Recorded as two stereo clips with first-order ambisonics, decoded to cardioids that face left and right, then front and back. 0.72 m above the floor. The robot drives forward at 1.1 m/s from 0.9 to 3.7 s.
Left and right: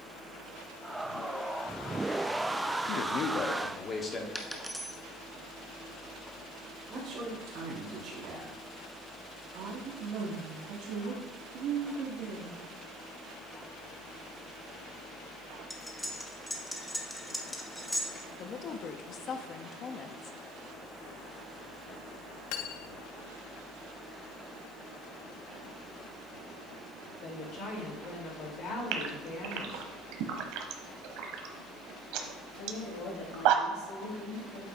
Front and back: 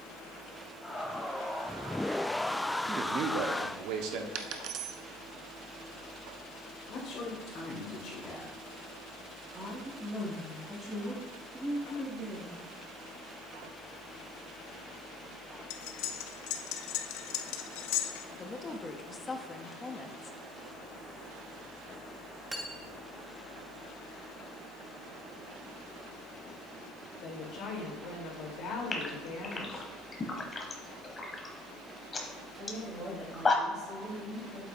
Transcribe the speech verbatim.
You were wasting. What sort of time did she have? I don't know, but you look really good. The little bridge was suffering torments. Then the giant went up a valley to vanish. I never know that I was so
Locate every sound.
2.9 s a man speaking: 110° left, 0.7 m; by 4.2 s 160° left, 1.2 m
4.3 s a dropped coin: 175° right, 0.8 m
6.9 s a man speaking: 45° right, 2.5 m
9.5 s a woman speaking: 100° right, 1.2 m
15.7 s cutlery clinking: 5° left, 0.8 m
18.4 s a woman speaking: 60° left, 0.7 m
22.5 s cutlery clinking: 95° left, 0.7 m
27.2 s a woman speaking: 45° left, 3 m
28.9 s a gasp: 70° right, 1.1 m
32.5 s a woman speaking: 115° left, 3.5 m